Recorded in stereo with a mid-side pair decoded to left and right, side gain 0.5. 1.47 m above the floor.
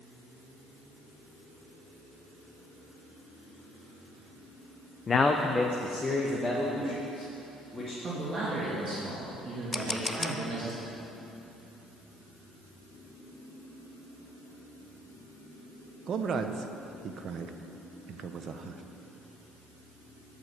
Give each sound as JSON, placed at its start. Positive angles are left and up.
{"t": 5.1, "sound": "a man speaking", "azimuth_deg": 35, "distance_m": 0.5}
{"t": 8.0, "sound": "a man speaking", "azimuth_deg": -40, "distance_m": 3.0}
{"t": 9.7, "sound": "a camera shutter", "azimuth_deg": 30, "distance_m": 0.6}
{"t": 16.1, "sound": "a man speaking", "azimuth_deg": -50, "distance_m": 0.8}